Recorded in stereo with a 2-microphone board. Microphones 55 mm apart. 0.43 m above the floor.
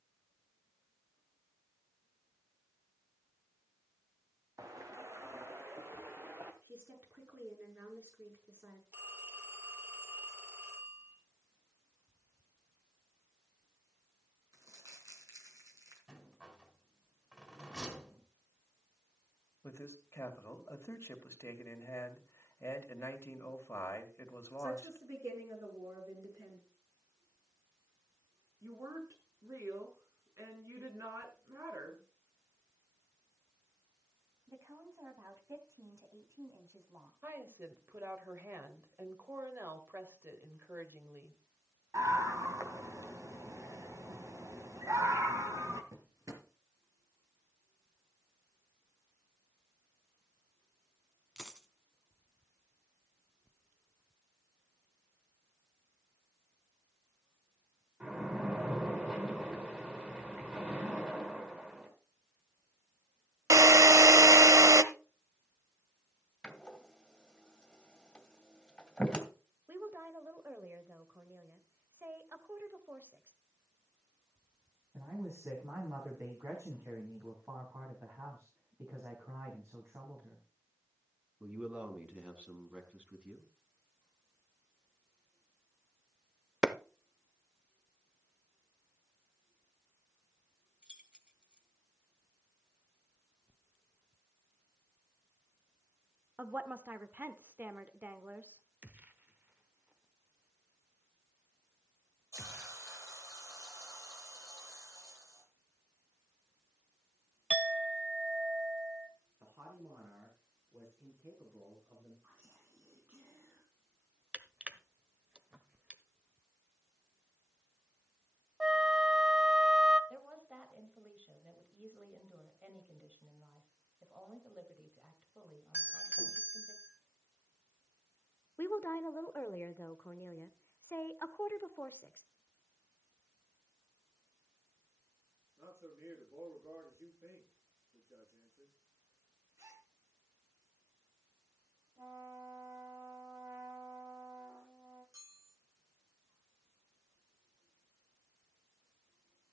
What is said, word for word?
He stepped quickly in and round the screen to the side. With this capital, a third ship was taken in hand, and in nineteen oh five it was launched. Such was the beginning of the War of Independence. You weren't real, and you did not matter. The cones are about fifteen to eighteen inches long. Hyacinth put out her hand, and Coronel pressed it encouragingly. Cornelia, say a quarter before six. When I was sick, my mother bade Gretchen carry me to a far part of the house because I cried and so troubled her. Will you allow me to have some breakfast with you? Of what must I repent? Stammered Danglars. Monarch was incapable of the... What did you do? There was that in Felicia that would easily endure any condition in life, if only the liberty to act fully on conscientious conviction. We will dine a little earlier, though, Cornelia. Say a quarter before six. Not so near to Beauregard as you think, the judge answered.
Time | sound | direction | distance
4.6 | footsteps | 75° right (ahead or behind) | 2 m
6.6 | a woman speaking | 40° right (ahead or behind) | 6.5 m
8.9 | a phone ringing | 40° right (ahead or behind) | 6 m
14.5 | crumpling | 75° right (ahead or behind) | 5 m
16.1 | a rattle | 15° right (ahead or behind) | 3.5 m
19.6 | a man speaking | 45° left (ahead or behind) | 2 m
24.6 | a woman speaking | 75° right (ahead or behind) | 5.5 m
28.6 | a woman speaking | 60° right (ahead or behind) | 6.5 m
34.5 | a woman speaking | 65° right (ahead or behind) | 3 m
37.2 | a woman speaking | 45° right (ahead or behind) | 2 m
41.9 | a scream | 65° right (ahead or behind) | 3 m
45.9 | a drawer | 85° right | 2.5 m
51.4 | a dropped coin | 10° right (ahead or behind) | 1.4 m
58.0 | a splash | 25° right (ahead or behind) | 4.5 m
63.5 | a drill | 70° right (ahead or behind) | 0.9 m
66.4 | a door slam | 10° left (ahead or behind) | 2 m
69.7 | a woman speaking | 40° right (ahead or behind) | 1.6 m
74.9 | a man speaking | 55° right (ahead or behind) | 3.5 m
81.4 | a man speaking | 20° right (ahead or behind) | 3.5 m
86.6 | a clap | 10° right (ahead or behind) | 0.8 m
90.8 | keys jangling | 20° right (ahead or behind) | 1.3 m
96.4 | a woman speaking | 30° right (ahead or behind) | 0.9 m
98.8 | a gunshot | 30° right (ahead or behind) | 0.9 m
102.3 | a hiss | 80° right | 9.5 m
107.5 | a clink | 20° right (ahead or behind) | 0.8 m
109.4 | a man speaking | 55° right (ahead or behind) | 5 m
112.2 | whispering | 35° right (ahead or behind) | 4.5 m
114.3 | crushing | 20° right (ahead or behind) | 1.2 m
118.6 | a flute | 15° right (ahead or behind) | 0.6 m
120.1 | a woman speaking | 20° right (ahead or behind) | 2.5 m
125.7 | a doorbell | 45° right (ahead or behind) | 4 m
128.6 | a woman speaking | 40° left (ahead or behind) | 1.0 m
135.6 | a man speaking | 50° right (ahead or behind) | 8 m
139.6 | a gasp | 55° right (ahead or behind) | 3 m
142.0 | a trumpet | 80° right | 9 m
145.1 | a chime | 75° right (ahead or behind) | 9.5 m